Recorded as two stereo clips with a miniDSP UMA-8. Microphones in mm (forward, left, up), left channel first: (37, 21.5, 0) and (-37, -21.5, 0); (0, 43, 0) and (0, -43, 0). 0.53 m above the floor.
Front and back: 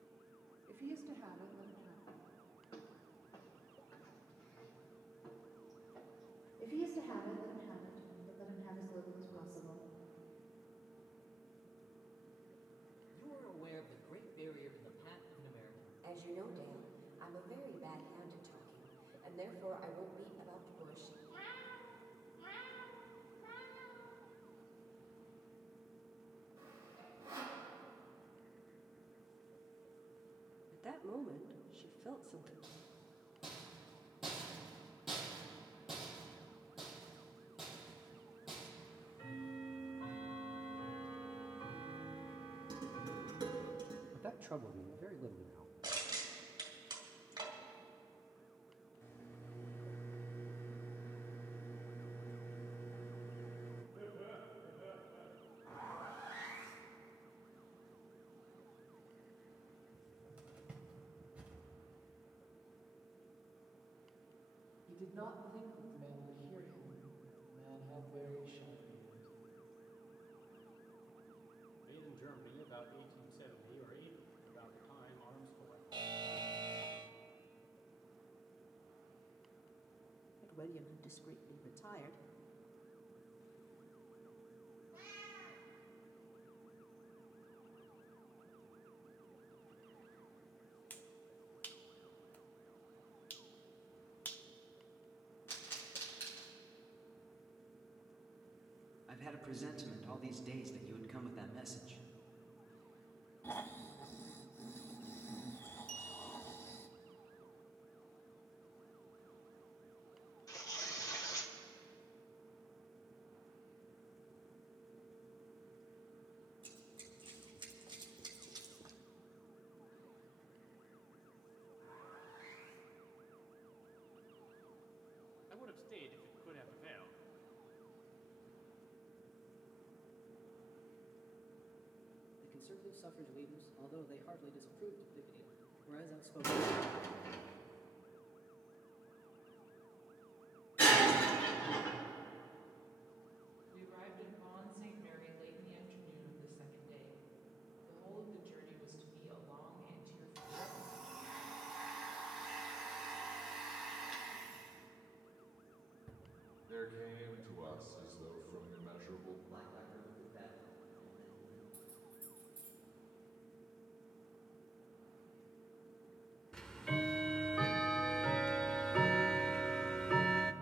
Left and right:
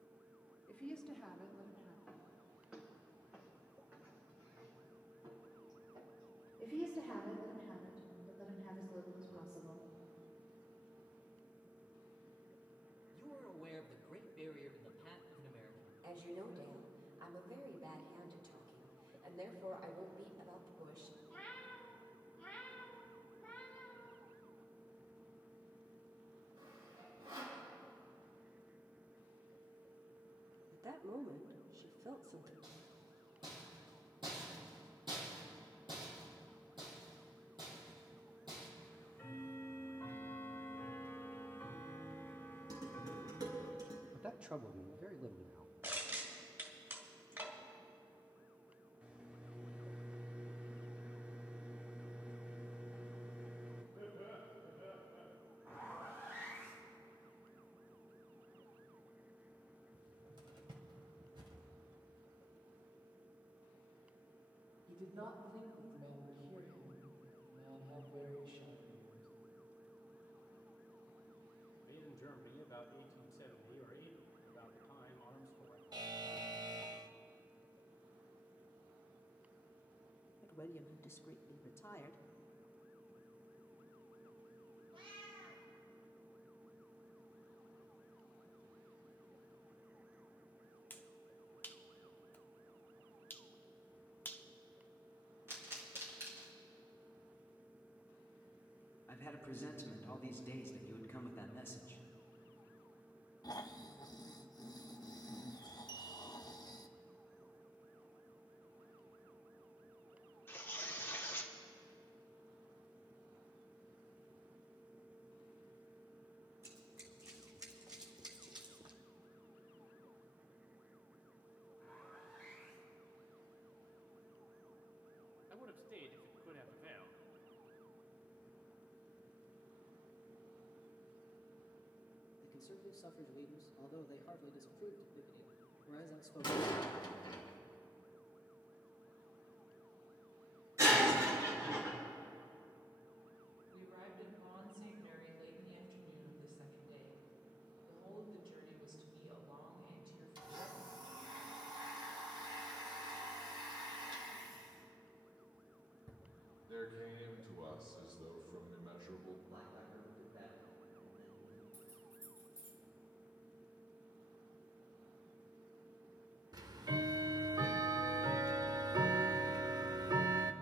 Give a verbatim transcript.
If he is to have it, let him have it. If he is to have it, let him have it, but let him have as little as possible. You are aware of the Great Barrier in the path of an American. As you know, Dale, I'm a very bad hand at talking, and therefore I won't beat about the bush. At that moment, she felt something. But that troubled me very little now. He did not think that the man would hear him. The man had very sharp ears. Made in Germany about eighteen seventy or eighty, about the time arms were. But William had discreetly retired. I've had a presentiment all these days that you would come with that message. I would have stayed if it could have availed. Conservative suffrage leaders, although they hardly disapproved of Dickey, were as outspoken. We arrived at Vaughan Saint Mary late in the afternoon of the second day. The whole of the journey was to be a long and tearful journey. There came to us, as though from immeasurable black earth battle,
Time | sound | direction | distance
0.7 | a woman speaking | 155° left | 1.4 m
2.1 | footsteps | straight ahead | 3.5 m
6.6 | a woman speaking | 15° right | 2.5 m
13.1 | a man speaking | straight ahead | 1.5 m
16.0 | a woman speaking | 115° right | 2 m
21.3 | a cat meowing | 10° left | 2.5 m
26.6 | sawing | 100° right | 6 m
30.7 | a woman speaking | 70° right | 0.8 m
32.6 | a rattle | 65° right | 6 m
38.8 | ticking | 25° left | 1.8 m
42.7 | dishes clattering | 120° right | 4.5 m
44.1 | a man speaking | 140° right | 0.6 m
45.8 | crushing | 145° right | 2.5 m
49.0 | a microwave | 20° right | 0.9 m
53.9 | laughter | 55° right | 6 m
55.6 | a zipper | 30° right | 4 m
59.9 | a cupboard door | 75° right | 1.9 m
64.9 | a woman speaking | 75° right | 3.5 m
71.9 | a man speaking | 50° left | 1.2 m
75.9 | a buzzer | 125° right | 0.6 m
80.4 | a woman speaking | 60° left | 0.7 m
84.9 | a cat meowing | 85° right | 3 m
90.9 | a finger snap | 70° left | 0.7 m
95.5 | a pop | 30° right | 4 m
99.1 | a man speaking | 130° left | 1.5 m
103.4 | snoring | 85° left | 0.6 m
105.9 | a clink | 105° left | 2 m
110.5 | tearing paper | 40° left | 1.2 m
116.6 | running footsteps | 145° right | 2.5 m
121.8 | a zipper | 10° right | 3.5 m
125.5 | a man speaking | 40° right | 0.7 m
132.4 | a man speaking | 90° left | 1.1 m
136.4 | a door slam | 85° left | 1.1 m
140.8 | breaking glass | 35° right | 4 m
143.7 | a woman speaking | 80° right | 4.5 m
150.3 | a blender | 70° right | 2.5 m
156.7 | a man speaking | 90° right | 3 m
159.5 | a man speaking | 90° right | 3.5 m
161.7 | keys jangling | 35° right | 5.5 m
166.5 | ticking | 50° right | 0.5 m